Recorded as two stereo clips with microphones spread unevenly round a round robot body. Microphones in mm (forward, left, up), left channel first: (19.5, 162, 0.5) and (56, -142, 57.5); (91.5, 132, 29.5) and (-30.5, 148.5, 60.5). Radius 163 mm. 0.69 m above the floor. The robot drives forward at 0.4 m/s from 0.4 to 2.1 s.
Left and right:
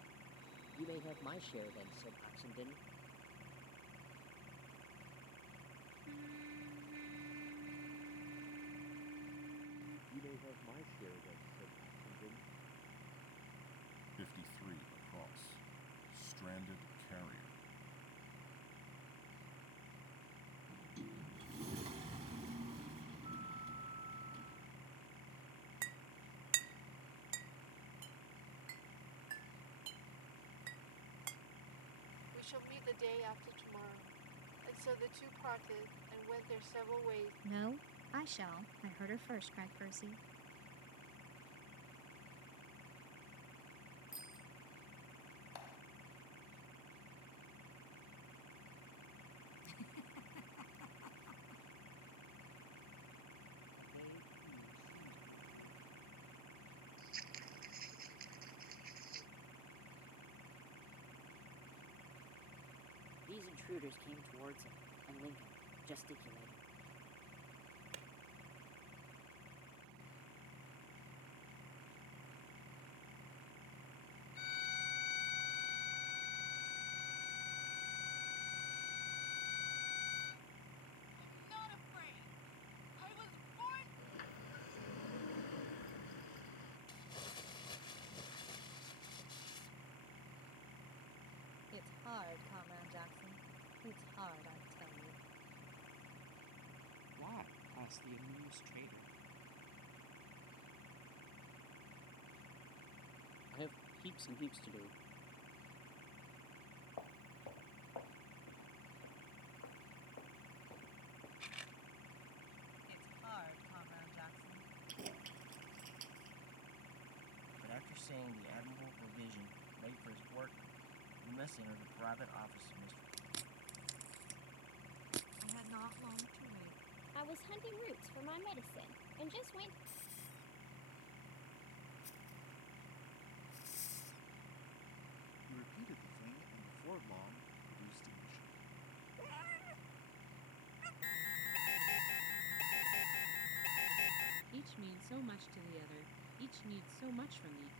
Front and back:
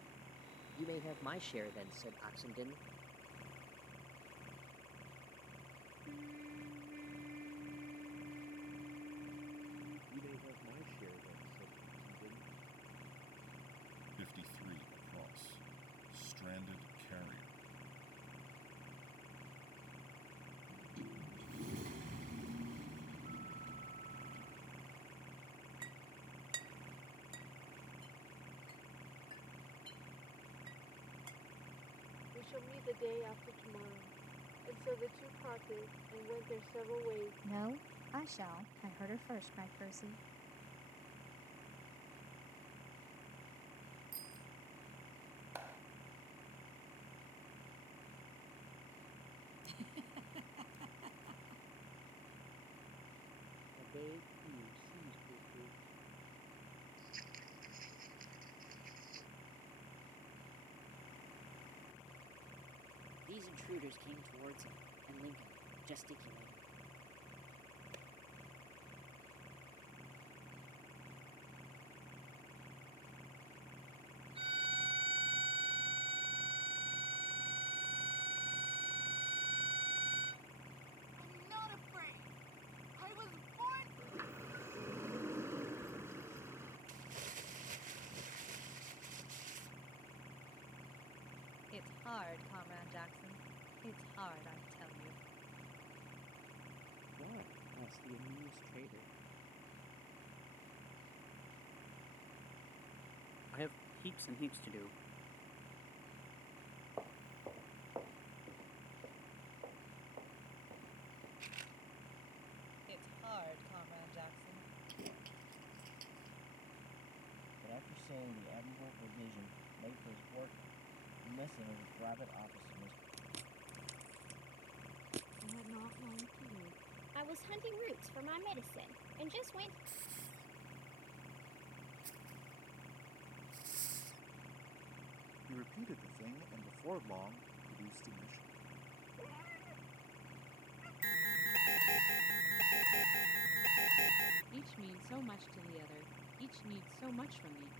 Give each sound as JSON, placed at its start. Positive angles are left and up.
{"t": 0.8, "sound": "a man speaking", "azimuth_deg": 25}
{"t": 6.0, "sound": "a trumpet", "azimuth_deg": -135}
{"t": 10.1, "sound": "a man speaking", "azimuth_deg": 180}
{"t": 14.2, "sound": "a man speaking", "azimuth_deg": 180}
{"t": 20.7, "sound": "a sliding door", "azimuth_deg": -155}
{"t": 25.8, "sound": "a clink", "azimuth_deg": -120}
{"t": 32.3, "sound": "a woman speaking", "azimuth_deg": -100}
{"t": 37.4, "sound": "a woman speaking", "azimuth_deg": -115}
{"t": 44.1, "sound": "a bicycle bell", "azimuth_deg": -170}
{"t": 45.5, "sound": "a clap", "azimuth_deg": 100}
{"t": 49.6, "sound": "a giggle", "azimuth_deg": 140}
{"t": 53.8, "sound": "a woman speaking", "azimuth_deg": 125}
{"t": 57.0, "sound": "scissors", "azimuth_deg": -145}
{"t": 63.3, "sound": "a man speaking", "azimuth_deg": -175}
{"t": 67.9, "sound": "a clap", "azimuth_deg": -135}
{"t": 74.3, "sound": "a violin", "azimuth_deg": 135}
{"t": 81.2, "sound": "a shout", "azimuth_deg": 105}
{"t": 84.0, "sound": "a sliding door", "azimuth_deg": 105}
{"t": 86.9, "sound": "crumpling", "azimuth_deg": 175}
{"t": 91.7, "sound": "a woman speaking", "azimuth_deg": 0}
{"t": 97.2, "sound": "a woman speaking", "azimuth_deg": -130}
{"t": 103.5, "sound": "a man speaking", "azimuth_deg": 45}
{"t": 107.0, "sound": "footsteps", "azimuth_deg": 100}
{"t": 111.4, "sound": "a camera shutter", "azimuth_deg": -170}
{"t": 112.9, "sound": "a woman speaking", "azimuth_deg": 140}
{"t": 114.9, "sound": "keys jangling", "azimuth_deg": -150}
{"t": 117.6, "sound": "a man speaking", "azimuth_deg": -130}
{"t": 123.1, "sound": "chewing", "azimuth_deg": -140}
{"t": 125.4, "sound": "a woman speaking", "azimuth_deg": -80}
{"t": 127.2, "sound": "a woman speaking", "azimuth_deg": 155}
{"t": 129.9, "sound": "a hiss", "azimuth_deg": 165}
{"t": 135.5, "sound": "a man speaking", "azimuth_deg": 95}
{"t": 139.2, "sound": "a cat meowing", "azimuth_deg": -95}
{"t": 141.0, "sound": "an alarm", "azimuth_deg": 100}
{"t": 144.5, "sound": "a woman speaking", "azimuth_deg": -55}